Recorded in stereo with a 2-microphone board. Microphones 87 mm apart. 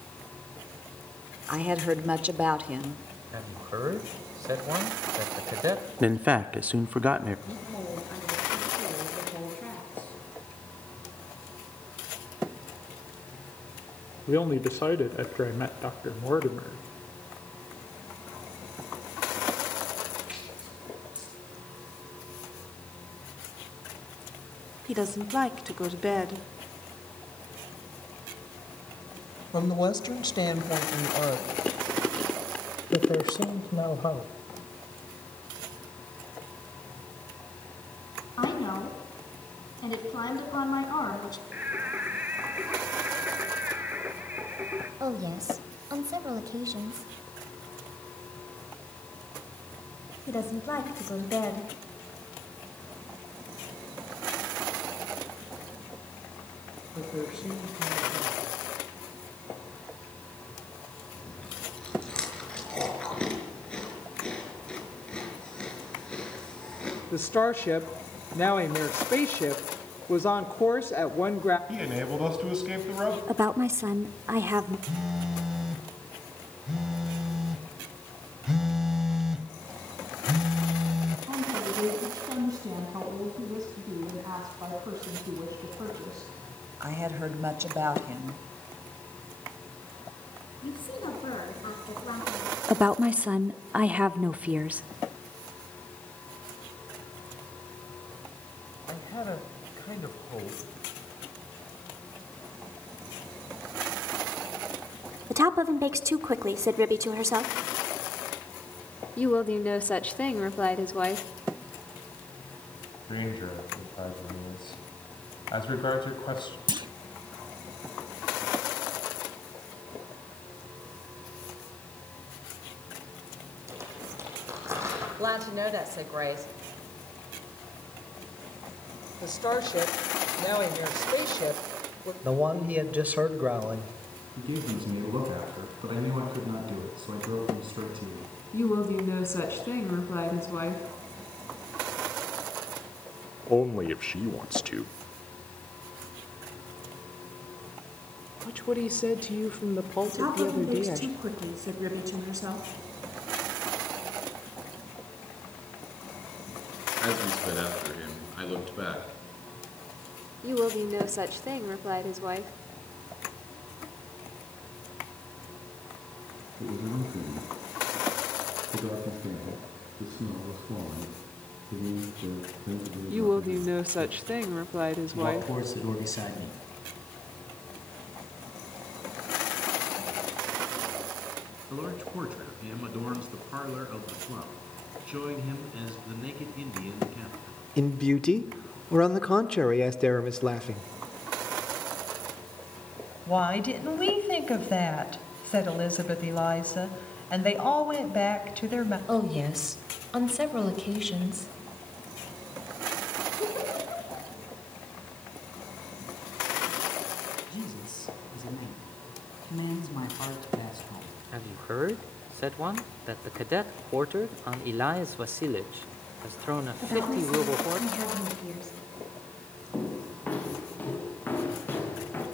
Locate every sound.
1.5 s a woman speaking: 15° right (ahead or behind), 1.1 m
3.3 s a man speaking: 45° right (ahead or behind), 2 m
6.0 s a man speaking: 20° right (ahead or behind), 0.8 m
7.5 s a woman speaking: 20° left (ahead or behind), 6.5 m
14.3 s a man speaking: 35° left (ahead or behind), 1.0 m
20.3 s a splash: 15° right (ahead or behind), 8 m
24.9 s a woman speaking: 5° right (ahead or behind), 0.9 m
29.5 s a woman speaking: 55° left (ahead or behind), 1.8 m
31.6 s chewing: 15° left (ahead or behind), 1.0 m
32.9 s a man speaking: 60° left (ahead or behind), 2 m
38.4 s a woman speaking: 55° left (ahead or behind), 4.5 m
41.5 s singing: 20° right (ahead or behind), 2 m
45.0 s a woman speaking: 45° right (ahead or behind), 1.9 m
50.3 s a woman speaking: 35° left (ahead or behind), 2.5 m
56.9 s a man speaking: 5° right (ahead or behind), 8 m
61.1 s chewing: 15° left (ahead or behind), 6 m
67.1 s a woman speaking: 25° left (ahead or behind), 0.9 m
71.7 s a man speaking: 5° right (ahead or behind), 3 m
73.3 s a woman speaking: 30° right (ahead or behind), 0.9 m
74.9 s a phone buzzing: 5° right (ahead or behind), 0.9 m
81.3 s a woman speaking: 45° right (ahead or behind), 4 m
86.8 s a woman speaking: 30° right (ahead or behind), 2.5 m
90.6 s a woman speaking: 75° left (ahead or behind), 5.5 m
92.7 s a woman speaking: 15° right (ahead or behind), 0.8 m
98.9 s a man speaking: 50° left (ahead or behind), 2.5 m
105.3 s a woman speaking: 35° right (ahead or behind), 1.2 m
109.2 s a woman speaking: 15° left (ahead or behind), 1.0 m
113.1 s a man speaking: 70° left (ahead or behind), 3 m
116.7 s a clunk: 55° right (ahead or behind), 0.5 m
123.7 s crumpling: 30° right (ahead or behind), 8 m
125.2 s a woman speaking: 40° right (ahead or behind), 2.5 m
129.2 s a woman speaking: 55° left (ahead or behind), 2.0 m
132.2 s a man speaking: 15° right (ahead or behind), 2 m
134.4 s a man speaking: 80° right, 5.5 m
138.5 s a woman speaking: 30° left (ahead or behind), 4 m
143.5 s a man speaking: 10° left (ahead or behind), 0.8 m
148.4 s a woman speaking: 15° left (ahead or behind), 1.2 m
150.1 s a woman speaking: 40° right (ahead or behind), 5.5 m
157.0 s a man speaking: 5° left (ahead or behind), 5 m
160.4 s a woman speaking: 35° right (ahead or behind), 1.1 m
166.6 s a man speaking: 55° right (ahead or behind), 5 m
173.1 s a woman speaking: 20° right (ahead or behind), 0.7 m
175.1 s a man speaking: 45° left (ahead or behind), 4.5 m
181.7 s a man speaking: 15° right (ahead or behind), 4.5 m
187.8 s a man speaking: 10° left (ahead or behind), 1.0 m
193.3 s a woman speaking: 15° left (ahead or behind), 2.5 m
199.1 s a woman speaking: 5° right (ahead or behind), 3 m
203.4 s a giggle: 50° left (ahead or behind), 2.5 m
207.5 s a man speaking: 65° left (ahead or behind), 4 m
211.3 s a man speaking: 25° right (ahead or behind), 0.8 m
216.8 s a woman speaking: 10° left (ahead or behind), 8 m
219.7 s footsteps: 15° left (ahead or behind), 8 m; by 222.2 s 25° left (ahead or behind), 8 m